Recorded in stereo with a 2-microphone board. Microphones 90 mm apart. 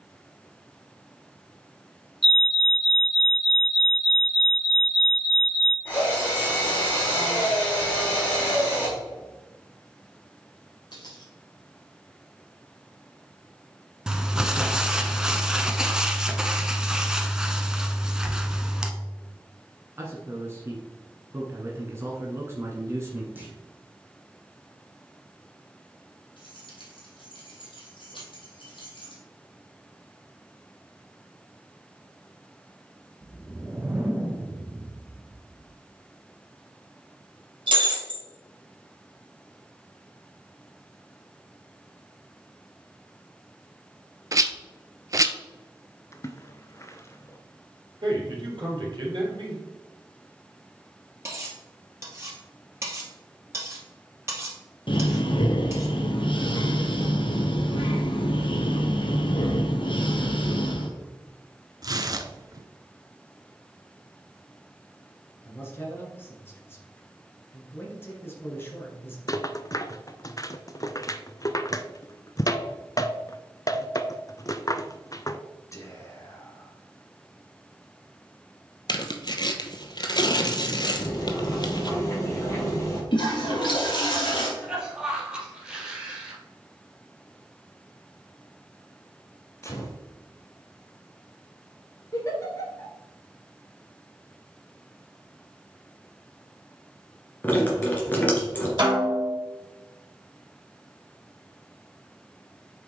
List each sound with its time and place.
2.2 s a fire alarm: centre (ahead or behind), 2 m
5.8 s a drill: 20° left (ahead or behind), 4 m
10.9 s a dropped coin: 50° left (ahead or behind), 4 m
14.1 s crumpling: 10° right (ahead or behind), 0.8 m
20.0 s a man speaking: 30° right (ahead or behind), 1.4 m
23.4 s a clunk: 20° right (ahead or behind), 2.5 m
26.4 s keys jangling: 65° left (ahead or behind), 3.5 m
33.2 s a whoosh: 15° right (ahead or behind), 1.3 m
37.7 s breaking glass: 65° right (ahead or behind), 2 m
44.3 s a rattle: 40° right (ahead or behind), 0.6 m
46.1 s a splash: 30° left (ahead or behind), 0.7 m
48.0 s a man speaking: 60° right (ahead or behind), 4 m
51.2 s cutlery clinking: 30° right (ahead or behind), 2 m
54.9 s breathing: 65° left (ahead or behind), 1.1 m
61.8 s tearing paper: 45° right (ahead or behind), 0.7 m
65.5 s a man speaking: 25° left (ahead or behind), 2 m
69.3 s a rattle: 40° left (ahead or behind), 0.5 m
75.7 s whispering: 35° left (ahead or behind), 1.9 m
78.9 s tearing paper: 50° left (ahead or behind), 0.9 m
80.9 s boiling: 35° left (ahead or behind), 3 m
83.1 s a toilet flushing: 60° left (ahead or behind), 3.5 m
84.6 s a cough: 10° right (ahead or behind), 3.5 m
89.6 s a gunshot: 35° left (ahead or behind), 1.4 m
92.1 s a giggle: 35° left (ahead or behind), 2.5 m
97.4 s dripping: 20° left (ahead or behind), 2 m
98.8 s a snare drum: 55° right (ahead or behind), 3 m